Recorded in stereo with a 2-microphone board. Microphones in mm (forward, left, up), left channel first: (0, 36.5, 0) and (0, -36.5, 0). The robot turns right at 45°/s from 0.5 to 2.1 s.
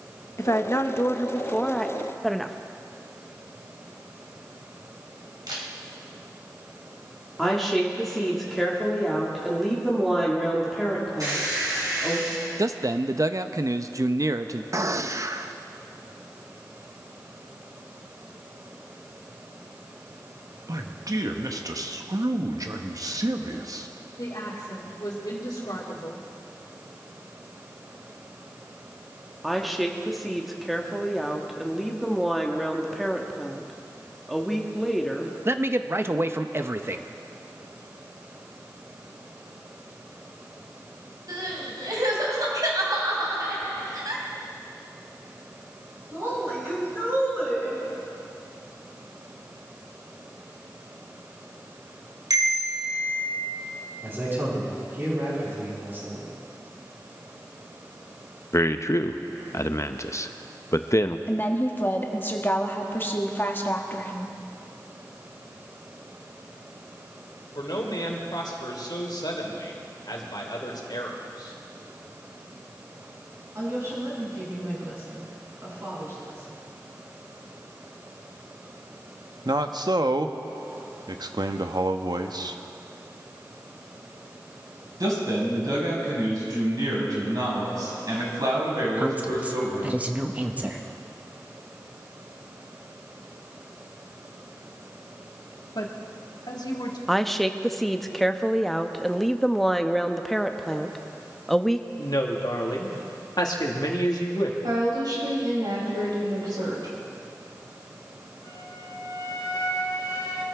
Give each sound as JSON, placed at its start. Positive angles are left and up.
{"t": 0.4, "sound": "a woman speaking", "azimuth_deg": 105, "distance_m": 0.8}
{"t": 5.5, "sound": "a camera shutter", "side_deg": -75, "distance_m": 3.0}
{"t": 7.4, "sound": "a woman speaking", "side_deg": 0, "distance_m": 2.0}
{"t": 11.2, "sound": "a squeak", "side_deg": -60, "distance_m": 5.5}
{"t": 12.6, "sound": "a man speaking", "side_deg": -50, "distance_m": 0.6}
{"t": 14.7, "sound": "a gunshot", "side_deg": -45, "distance_m": 0.6}
{"t": 20.7, "sound": "a man speaking", "side_deg": -55, "distance_m": 1.1}
{"t": 24.2, "sound": "a woman speaking", "side_deg": 70, "distance_m": 2.5}
{"t": 29.4, "sound": "a woman speaking", "side_deg": 0, "distance_m": 1.3}
{"t": 35.5, "sound": "a man speaking", "side_deg": -35, "distance_m": 0.7}
{"t": 41.3, "sound": "crying", "side_deg": -65, "distance_m": 3.0}
{"t": 46.1, "sound": "a woman speaking", "side_deg": -35, "distance_m": 7.0}
{"t": 52.3, "sound": "a bell", "side_deg": -65, "distance_m": 5.5}
{"t": 54.0, "sound": "a man speaking", "side_deg": -30, "distance_m": 6.0}
{"t": 58.5, "sound": "a man speaking", "side_deg": 45, "distance_m": 0.7}
{"t": 61.3, "sound": "a woman speaking", "side_deg": 30, "distance_m": 1.5}
{"t": 67.5, "sound": "a man speaking", "side_deg": 75, "distance_m": 2.5}
{"t": 73.5, "sound": "a woman speaking", "side_deg": -40, "distance_m": 7.5}
{"t": 79.5, "sound": "a man speaking", "side_deg": -75, "distance_m": 0.9}
{"t": 85.0, "sound": "a man speaking", "side_deg": -65, "distance_m": 5.0}
{"t": 89.0, "sound": "a woman speaking", "side_deg": -20, "distance_m": 1.2}
{"t": 95.8, "sound": "a woman speaking", "side_deg": 70, "distance_m": 1.8}
{"t": 97.1, "sound": "a woman speaking", "side_deg": 5, "distance_m": 0.7}
{"t": 102.0, "sound": "a woman speaking", "side_deg": 65, "distance_m": 1.8}
{"t": 104.6, "sound": "a woman speaking", "side_deg": -75, "distance_m": 5.5}
{"t": 108.4, "sound": "a flute", "side_deg": 80, "distance_m": 3.0}